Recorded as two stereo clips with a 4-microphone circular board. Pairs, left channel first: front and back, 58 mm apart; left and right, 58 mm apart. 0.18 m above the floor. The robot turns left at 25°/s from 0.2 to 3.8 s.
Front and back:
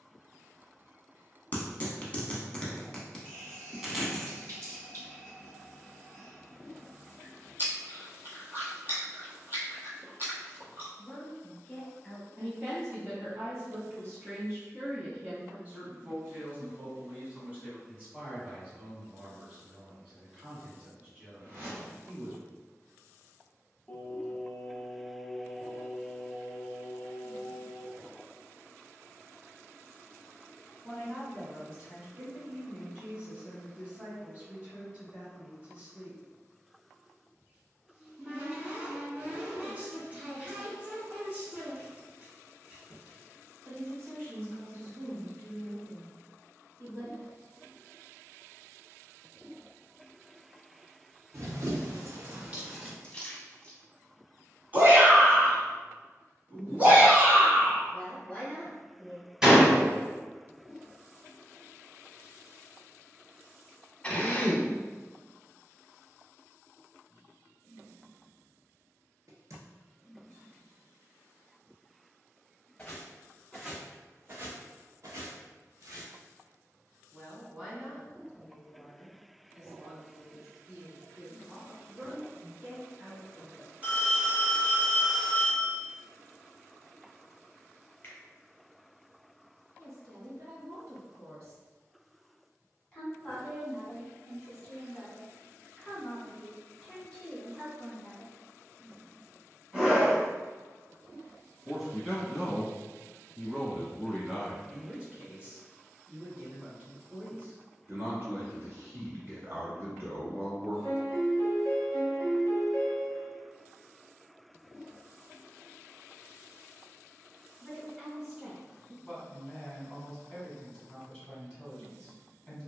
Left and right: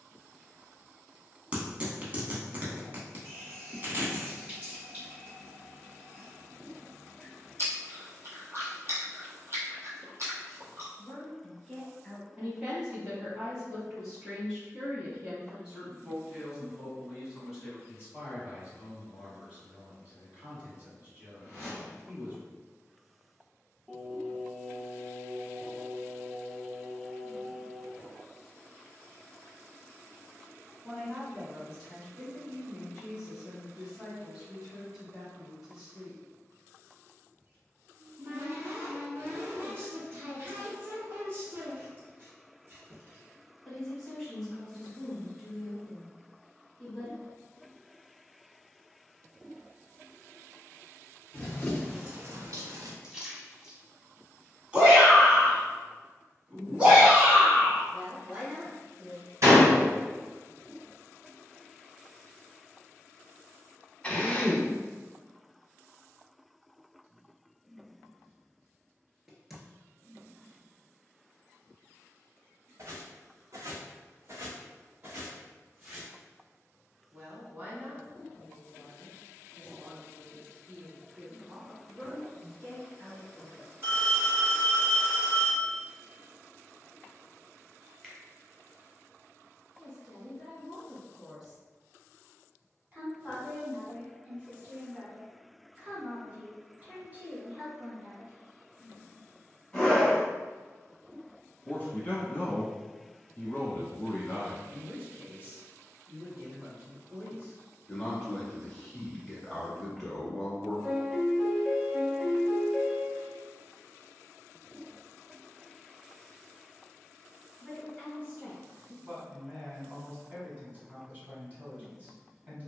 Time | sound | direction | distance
1.5 | tearing paper | 40° right | 0.7 m
3.2 | a running tap | 140° right | 1.6 m
7.6 | chewing | 130° right | 1.0 m
11.0 | a woman speaking | 30° left | 1.0 m
12.4 | a woman speaking | 175° right | 1.3 m
15.7 | a man speaking | 160° right | 1.3 m
17.9 | a man speaking | 135° right | 1.9 m
21.4 | a whoosh | 160° right | 2.0 m
23.9 | singing | 15° right | 0.6 m
30.8 | a woman speaking | 170° left | 1.7 m
32.2 | a woman speaking | 170° right | 1.3 m
37.3 | a cupboard door | 125° right | 0.9 m
43.6 | a woman speaking | 170° left | 1.7 m
51.3 | running footsteps | 150° left | 1.1 m
53.0 | a splash | 30° right | 0.6 m
54.7 | a shout | 145° right | 1.2 m
57.9 | a woman speaking | 30° right | 1.3 m
59.4 | a door slam | 105° right | 1.7 m
64.0 | a drill | 45° left | 0.5 m
69.3 | a crack | 175° right | 0.7 m
72.8 | footsteps | 70° right | 0.9 m
77.1 | a woman speaking | 110° right | 1.1 m
81.9 | a woman speaking | 170° left | 1.4 m
83.8 | a phone ringing | 125° right | 1.2 m
88.0 | a finger snap | 15° right | 1.2 m
89.8 | a woman speaking | 160° right | 1.8 m
92.9 | a woman speaking | 65° right | 1.5 m
99.7 | a scream | 140° left | 1.2 m
101.7 | a man speaking | 95° left | 1.2 m
104.7 | a man speaking | 135° right | 1.5 m
107.9 | a man speaking | 175° left | 1.3 m
110.8 | a piano | 175° right | 1.1 m
117.6 | a woman speaking | 125° left | 1.8 m
119.0 | a man speaking | 70° right | 1.4 m